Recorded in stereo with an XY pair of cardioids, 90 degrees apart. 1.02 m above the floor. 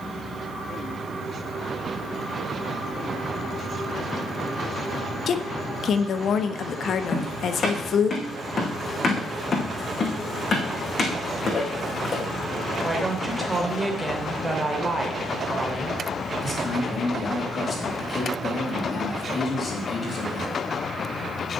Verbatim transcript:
Chip came the warning of the cardinal as he flew. Why don't you tell me again that I lied, Colin? This kind of idiotic person capable of now ages and ages ago.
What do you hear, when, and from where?
5.3 s a woman speaking: 65° left, 1.1 m
7.1 s footsteps: 40° left, 4.5 m
12.8 s a woman speaking: 20° right, 3.5 m
16.4 s a man speaking: 40° left, 5 m